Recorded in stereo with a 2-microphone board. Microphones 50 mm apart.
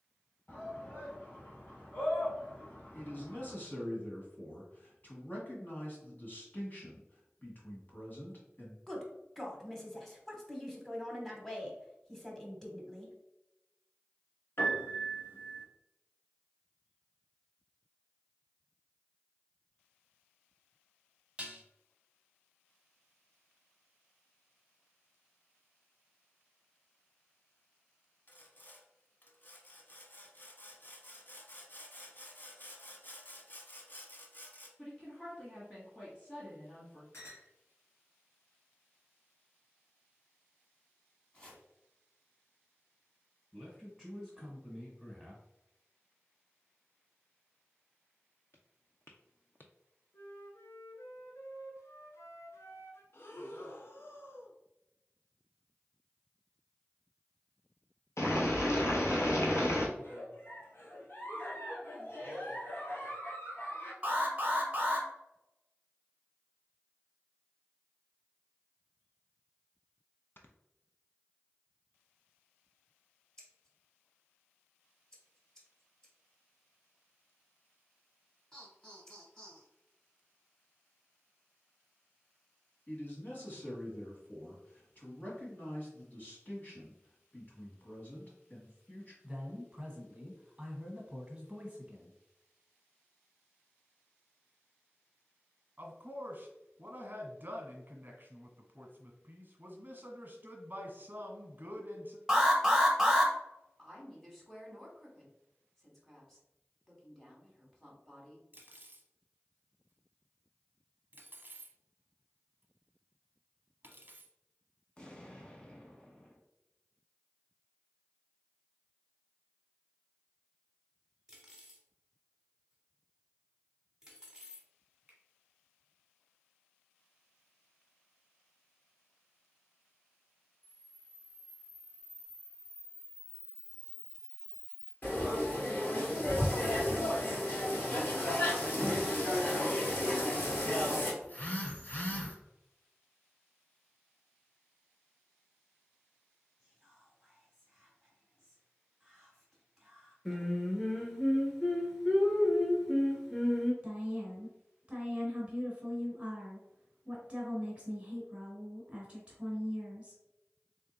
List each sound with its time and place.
0.5 s a shout: 35° left (ahead or behind), 2.0 m; by 3.6 s 40° left (ahead or behind), 2 m
2.9 s a man speaking: 40° left (ahead or behind), 1.4 m
8.9 s a woman speaking: 5° left (ahead or behind), 1.0 m
14.6 s a piano: 60° left (ahead or behind), 1.5 m
21.4 s dishes clattering: 25° right (ahead or behind), 0.7 m
28.3 s sawing: 40° left (ahead or behind), 0.7 m
34.8 s a woman speaking: 25° left (ahead or behind), 1.3 m
37.1 s a clink: 60° left (ahead or behind), 1.9 m
41.3 s chopping: 20° left (ahead or behind), 1.4 m
43.5 s a man speaking: 5° left (ahead or behind), 1.2 m
48.5 s footsteps: 60° left (ahead or behind), 1.1 m; by 49.7 s 40° left (ahead or behind), 0.5 m
50.1 s a flute: 70° left (ahead or behind), 0.8 m
53.1 s breathing: 60° left (ahead or behind), 0.7 m
58.2 s boiling: 80° left, 1.1 m
60.0 s a giggle: 55° left (ahead or behind), 1.3 m
64.0 s an alarm: 35° right (ahead or behind), 1.2 m
70.4 s snoring: 50° left (ahead or behind), 0.6 m
73.4 s scissors: 20° left (ahead or behind), 1.4 m
78.5 s laughter: 15° left (ahead or behind), 1.2 m
82.9 s a man speaking: 40° left (ahead or behind), 1.8 m
89.2 s a man speaking: 10° right (ahead or behind), 1.1 m
95.8 s a man speaking: 40° right (ahead or behind), 1.5 m
102.3 s an alarm: 10° right (ahead or behind), 0.9 m
103.8 s a woman speaking: 10° left (ahead or behind), 1.5 m
108.5 s cutlery clinking: 40° right (ahead or behind), 0.8 m
115.0 s an explosion: 25° left (ahead or behind), 0.8 m
121.3 s cutlery clinking: 10° right (ahead or behind), 1.1 m
125.1 s a finger snap: 25° right (ahead or behind), 1.5 m
130.6 s a camera shutter: 30° left (ahead or behind), 2.0 m
135.0 s frying: 40° left (ahead or behind), 1.1 m
141.2 s a phone buzzing: 40° left (ahead or behind), 0.9 m
146.6 s whispering: 5° right (ahead or behind), 1.7 m
150.2 s singing: 5° left (ahead or behind), 1.1 m
153.8 s a woman speaking: 20° right (ahead or behind), 1.8 m